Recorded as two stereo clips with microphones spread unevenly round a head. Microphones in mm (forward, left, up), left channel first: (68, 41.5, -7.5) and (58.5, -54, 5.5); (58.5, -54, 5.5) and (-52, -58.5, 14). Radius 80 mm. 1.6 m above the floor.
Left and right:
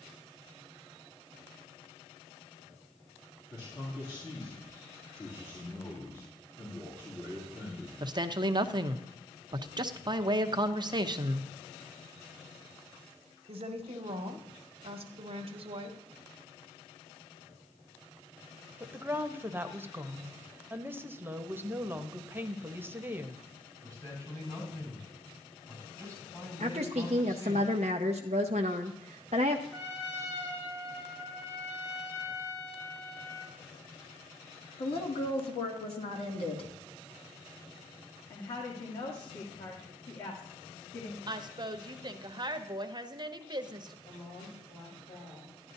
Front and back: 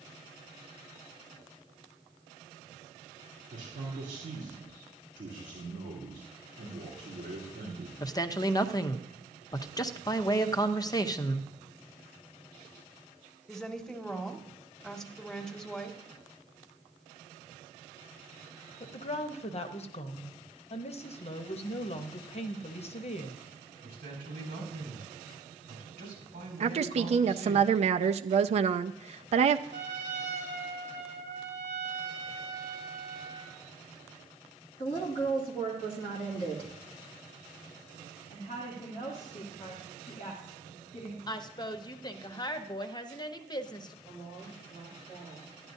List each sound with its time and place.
3.5 s a man speaking: 145° left, 3 m
8.0 s a man speaking: 55° right, 0.7 m
13.5 s a woman speaking: 85° right, 1.3 m
18.8 s a woman speaking: 25° right, 1.0 m
23.8 s a man speaking: 150° left, 6 m
26.6 s a woman speaking: 150° right, 0.5 m
29.7 s a trumpet: 155° left, 3.5 m
34.8 s a woman speaking: 65° left, 2.5 m
38.3 s a woman speaking: 55° left, 1.8 m
41.3 s a woman speaking: 50° right, 1.0 m
44.0 s a woman speaking: 100° left, 3 m